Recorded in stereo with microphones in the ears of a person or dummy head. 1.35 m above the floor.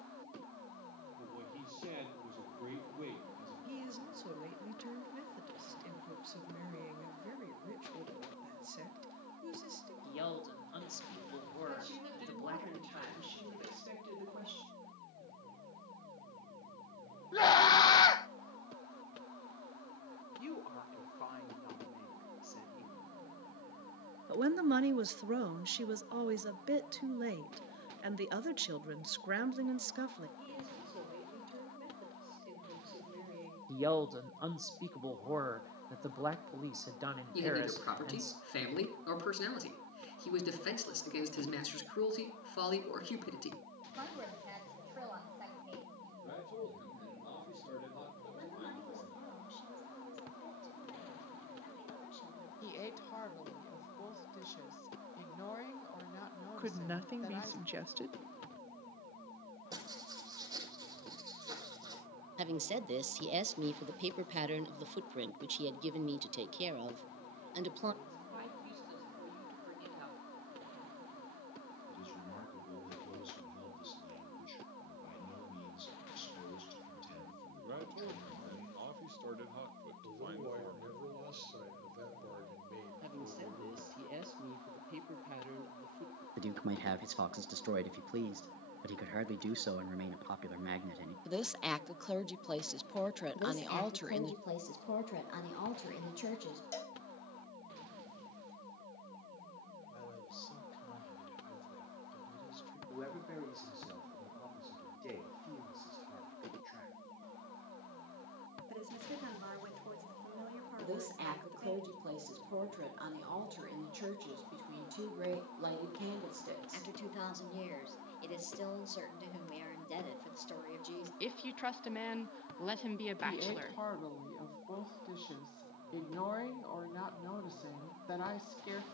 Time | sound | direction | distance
1.2 | a man speaking | 40° right (ahead or behind) | 2.5 m
3.6 | a woman speaking | 50° right (ahead or behind) | 2 m
10.0 | a man speaking | 75° left (ahead or behind) | 3 m
11.7 | a woman speaking | 75° right (ahead or behind) | 8 m
13.6 | a snare drum | 40° right (ahead or behind) | 3.5 m
17.3 | a scream | 20° left (ahead or behind) | 0.9 m
20.4 | a woman speaking | 50° left (ahead or behind) | 1.6 m
24.3 | a woman speaking | 60° right (ahead or behind) | 0.6 m
30.4 | a woman speaking | 45° right (ahead or behind) | 3 m
33.7 | a man speaking | 15° right (ahead or behind) | 1.0 m
37.3 | a man speaking | 85° left | 4 m
43.9 | a woman speaking | 15° right (ahead or behind) | 2 m
46.2 | a man speaking | 55° left (ahead or behind) | 9 m
48.3 | a woman speaking | 40° left (ahead or behind) | 6.5 m
52.6 | a woman speaking | 15° left (ahead or behind) | 1.6 m
56.6 | a woman speaking | 15° right (ahead or behind) | 0.7 m
59.7 | writing | 20° right (ahead or behind) | 5 m
62.4 | a woman speaking | 40° right (ahead or behind) | 0.7 m
68.0 | a woman speaking | 75° right (ahead or behind) | 3 m
71.9 | a man speaking | 30° left (ahead or behind) | 10 m
77.6 | a man speaking | 55° right (ahead or behind) | 0.7 m
80.0 | a man speaking | 60° right (ahead or behind) | 3.5 m
83.0 | a woman speaking | 40° right (ahead or behind) | 1.1 m
86.4 | a man speaking | 55° right (ahead or behind) | 0.7 m
91.2 | a woman speaking | 5° right (ahead or behind) | 0.5 m
93.3 | a woman speaking | 65° left (ahead or behind) | 1.5 m
96.7 | a cowbell | 15° left (ahead or behind) | 2 m
99.9 | a man speaking | 30° left (ahead or behind) | 4.5 m
102.9 | a man speaking | centre (ahead or behind) | 2.5 m
108.7 | a woman speaking | 75° right (ahead or behind) | 2.5 m
110.8 | a woman speaking | 55° right (ahead or behind) | 2.5 m
116.7 | a woman speaking | 40° left (ahead or behind) | 2.5 m
121.2 | a woman speaking | 5° left (ahead or behind) | 0.9 m
123.2 | a woman speaking | 25° left (ahead or behind) | 1.4 m